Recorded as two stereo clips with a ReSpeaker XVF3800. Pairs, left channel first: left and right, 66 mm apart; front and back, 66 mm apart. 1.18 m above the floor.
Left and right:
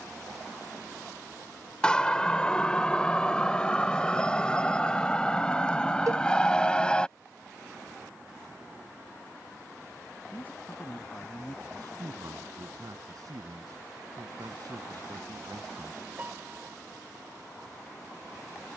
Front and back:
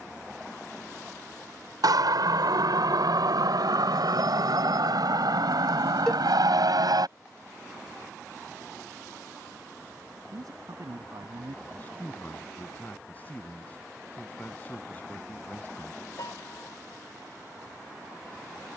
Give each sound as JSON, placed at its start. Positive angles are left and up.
{"t": 1.8, "sound": "a siren", "azimuth_deg": 165}
{"t": 6.1, "sound": "a cowbell", "azimuth_deg": -80}
{"t": 10.3, "sound": "a man speaking", "azimuth_deg": 150}
{"t": 11.7, "sound": "a man speaking", "azimuth_deg": -65}
{"t": 16.2, "sound": "a piano", "azimuth_deg": -25}